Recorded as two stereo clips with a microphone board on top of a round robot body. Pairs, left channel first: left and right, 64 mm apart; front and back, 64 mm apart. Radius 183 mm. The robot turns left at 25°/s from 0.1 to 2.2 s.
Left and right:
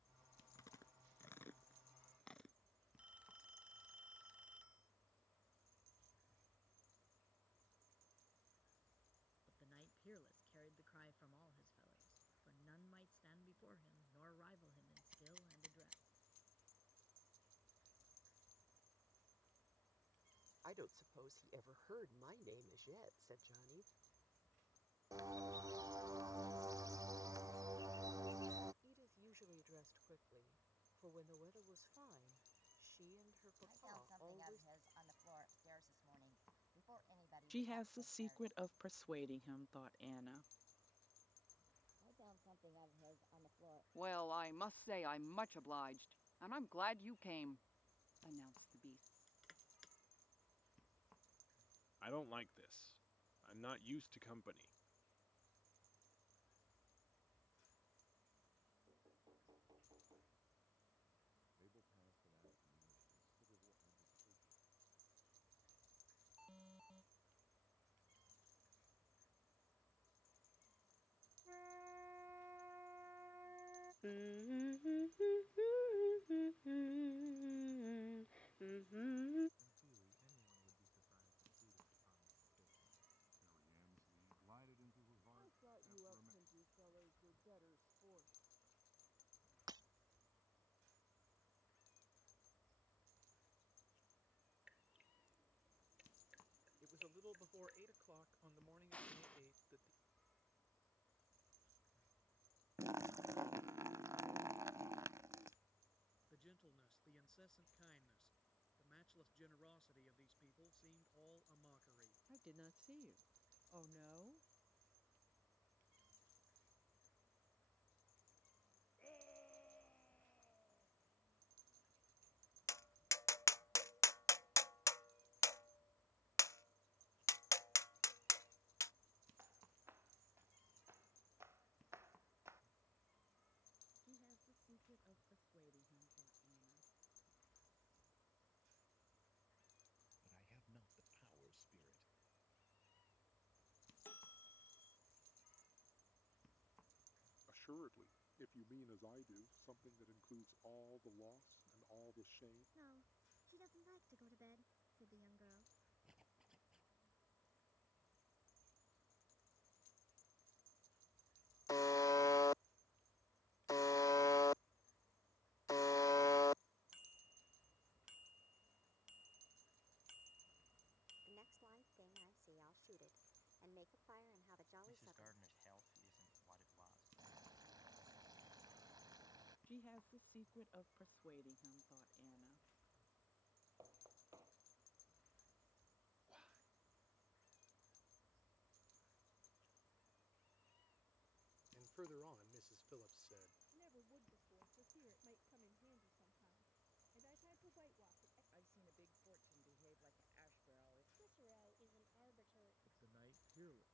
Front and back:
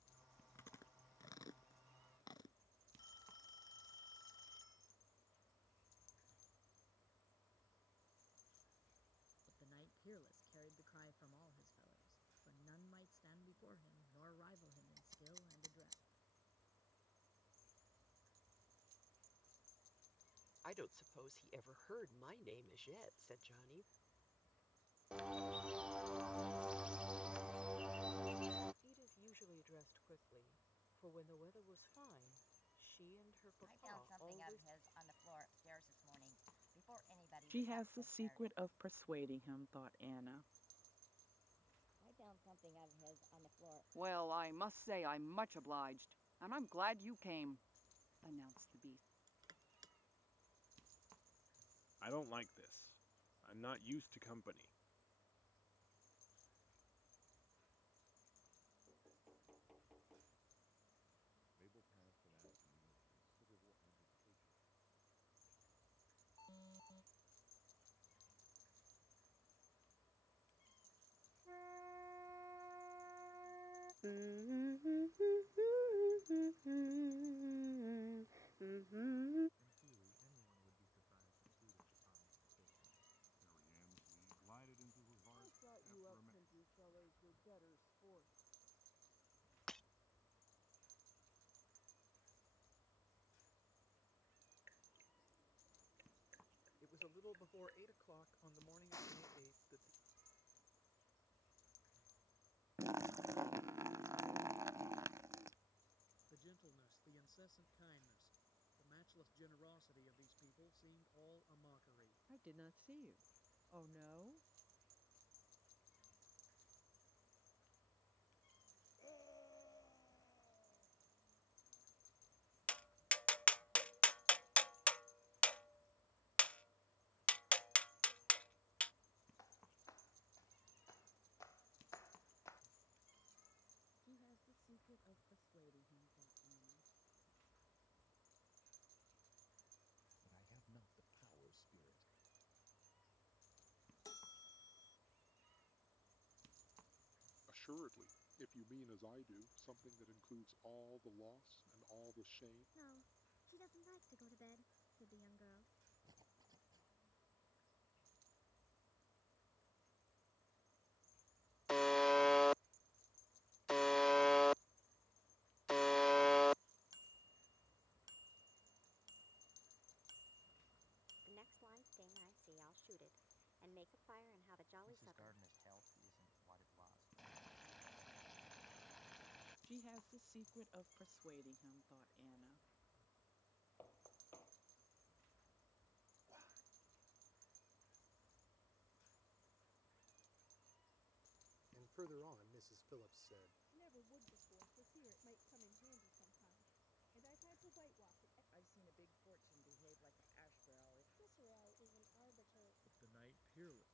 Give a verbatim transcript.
But the knight peerless carried the cry from all his fellows, for none might stand before him, nor rival him in skill and address. "I don't suppose he ever heard my name as yet," said Johnny. Edith usually addressed quickly, for when the weather was fine, she and her papa I found something always... of his on the floor upstairs this morning before anybody... She has the secret of persuading him, thought Anna. I found something of his on the floor. "Well, I must say I'm much obliged, and I'm glad you came," announced the Beast. "I don't like this. I'm not used to company." Mabel passed an afternoon of considerable agitation. Glided into her heart. I thought you up-country fellows were better sports. It was a little before eight o'clock on the morning of May eighth that the... The gentleness, the incessant kindness, the matchless generosity of these people seemed all a mockery. I did not see you. Oh, no? He has the secret of persuading him, thought Anna. But I have not the power of spirit. Assuredly, if you mean as I do, something that includes all the loss and all the shame. No, he doesn't like to go to bed, said the young girl. The next live thing I see, I'll shoot it, and make a fire and have a jolly supper. Missus Gardner's health isn't what it was. She has the secret of persuading him, thought Anna. Why? And further on, Missus Phillips said, "Never would before, for fear it might come in handy sometime. And I've had to whitewash it. I've seen a big fortune behave like an ash barrel. Cicero is an arbiter." But the knight peerless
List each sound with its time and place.
0.6 s chewing: 50° left; by 2.5 s 10° left
3.0 s a phone ringing: 20° right
9.5 s a man speaking: 15° left
15.0 s scissors: 165° right
20.6 s a woman speaking: 80° right
25.1 s a bird: 105° right
28.8 s a woman speaking: 50° right
33.6 s a woman speaking: 70° right
37.5 s a woman speaking: 175° left
42.0 s a woman speaking: 110° right
44.0 s a woman speaking: 145° left
49.3 s crushing: straight behind
52.0 s a man speaking: 25° left
58.9 s knocking: 95° right
61.6 s a man speaking: 115° right
66.4 s an alarm: 15° right
71.5 s a flute: 145° right
74.0 s singing: 160° left
79.6 s a man speaking: 145° right
83.4 s a man speaking: 60° right
85.3 s a woman speaking: 45° right
89.7 s breaking glass: 80° right
94.7 s dripping: 160° right
96.8 s a man speaking: 35° right
98.9 s an explosion: 20° left
102.8 s a splash: 135° right
106.3 s a man speaking: 5° left
112.3 s a woman speaking: 145° right
119.0 s a shout: 20° left
122.7 s tapping: 70° left
129.4 s footsteps: 35° right; by 132.6 s 45° right
134.0 s a woman speaking: 20° right
140.2 s a man speaking: 5° right
144.1 s a bell: 30° left
147.5 s a man speaking: 65° left
152.8 s a woman speaking: 45° right
156.1 s a zipper: 170° right
161.7 s a buzzer: 80° left
166.9 s a bicycle bell: 170° right
171.2 s a woman speaking: 125° right
174.9 s a man speaking: straight behind
177.2 s boiling: 85° right
179.7 s a woman speaking: 95° left
183.8 s knocking: 50° right
186.3 s whispering: 165° right
191.7 s a man speaking: 170° right
193.6 s a woman speaking: 40° right
198.5 s a woman speaking: 40° right
201.1 s a woman speaking: 20° right
202.8 s a man speaking: 95° right